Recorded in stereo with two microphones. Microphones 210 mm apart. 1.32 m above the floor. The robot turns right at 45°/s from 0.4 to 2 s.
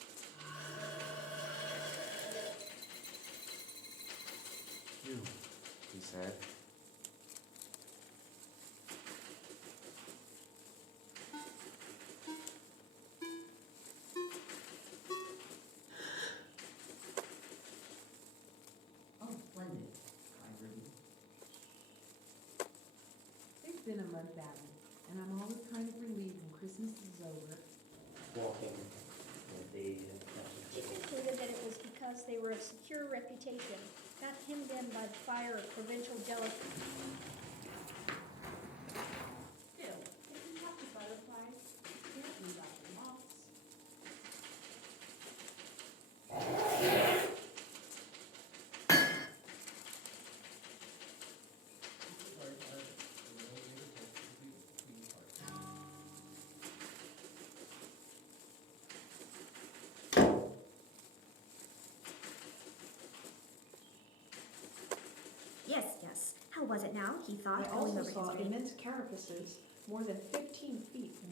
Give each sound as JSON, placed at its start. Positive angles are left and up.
{"t": 0.5, "sound": "a running tap", "azimuth_deg": -175, "distance_m": 3.0}
{"t": 2.6, "sound": "a dropped coin", "side_deg": 20, "distance_m": 0.9}
{"t": 5.0, "sound": "a man speaking", "side_deg": 15, "distance_m": 0.8}
{"t": 11.3, "sound": "a ringtone", "side_deg": 15, "distance_m": 0.9}
{"t": 15.9, "sound": "a gasp", "side_deg": -35, "distance_m": 3.0}
{"t": 19.2, "sound": "a man speaking", "side_deg": -10, "distance_m": 3.0}
{"t": 23.6, "sound": "a woman speaking", "side_deg": -15, "distance_m": 1.0}
{"t": 27.9, "sound": "footsteps", "side_deg": -55, "distance_m": 3.0}
{"t": 30.7, "sound": "a woman speaking", "side_deg": -35, "distance_m": 0.7}
{"t": 36.6, "sound": "footsteps", "side_deg": -50, "distance_m": 2.0}
{"t": 39.6, "sound": "a woman speaking", "side_deg": -55, "distance_m": 1.8}
{"t": 46.3, "sound": "a zipper", "side_deg": -60, "distance_m": 2.5}
{"t": 48.9, "sound": "hammering", "side_deg": 15, "distance_m": 0.9}
{"t": 52.1, "sound": "a man speaking", "side_deg": -25, "distance_m": 4.0}
{"t": 55.4, "sound": "a guitar", "side_deg": -45, "distance_m": 2.5}
{"t": 60.1, "sound": "a door slam", "side_deg": 60, "distance_m": 0.9}
{"t": 65.7, "sound": "a woman speaking", "side_deg": 70, "distance_m": 0.7}
{"t": 67.6, "sound": "a woman speaking", "side_deg": -25, "distance_m": 1.2}